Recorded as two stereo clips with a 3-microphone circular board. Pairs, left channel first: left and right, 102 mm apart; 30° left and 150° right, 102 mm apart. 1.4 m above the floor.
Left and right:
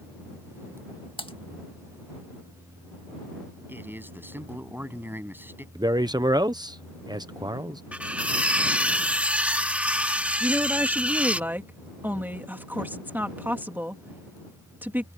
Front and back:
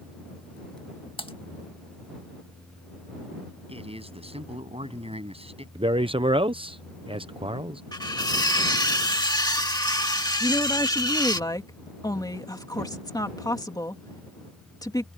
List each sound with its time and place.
1.2 s typing on a keyboard: 60° left
3.7 s a man speaking: 160° right
5.8 s a man speaking: 135° right
7.9 s cutlery clinking: 15° right
10.4 s a woman speaking: 20° right